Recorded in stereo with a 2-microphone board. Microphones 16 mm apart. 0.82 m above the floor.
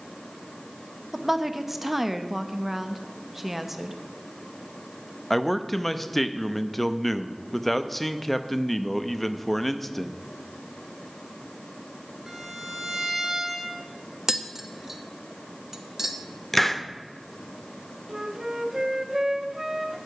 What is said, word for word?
But Mother gets tired walking around, she answered. I worked in my stateroom until noon, without seeing Captain Nemo even for an instant.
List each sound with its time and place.
1.1 s a woman speaking: 15° right (ahead or behind), 0.7 m
5.3 s a man speaking: 10° left (ahead or behind), 0.6 m
12.3 s a violin: 30° right (ahead or behind), 2.5 m
14.3 s tapping: 25° right (ahead or behind), 0.8 m
16.5 s a hiss: 15° left (ahead or behind), 0.6 m
18.1 s a flute: 25° right (ahead or behind), 0.9 m